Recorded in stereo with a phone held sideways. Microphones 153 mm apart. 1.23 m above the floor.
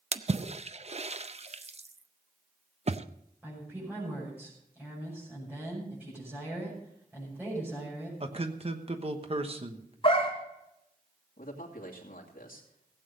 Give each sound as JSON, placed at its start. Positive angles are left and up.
{"t": 0.1, "sound": "a splash", "side_deg": -45, "distance_m": 0.5}
{"t": 3.4, "sound": "a woman speaking", "side_deg": -10, "distance_m": 6.0}
{"t": 8.2, "sound": "a man speaking", "side_deg": -40, "distance_m": 1.1}
{"t": 10.0, "sound": "a dog barking", "side_deg": 35, "distance_m": 3.5}
{"t": 11.4, "sound": "a man speaking", "side_deg": 70, "distance_m": 2.5}